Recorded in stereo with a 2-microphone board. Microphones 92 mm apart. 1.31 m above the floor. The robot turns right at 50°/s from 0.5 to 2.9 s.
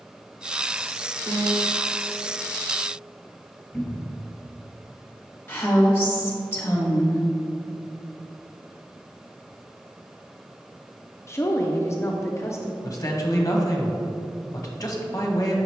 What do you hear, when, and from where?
1.3 s a piano: 50° right, 1.5 m; by 1.9 s 15° right, 1.5 m
3.7 s a cupboard door: 15° left (ahead or behind), 0.6 m
5.5 s a woman speaking: 25° left (ahead or behind), 1.4 m
11.3 s a woman speaking: 35° left (ahead or behind), 0.6 m
12.8 s a man speaking: 40° left (ahead or behind), 1.1 m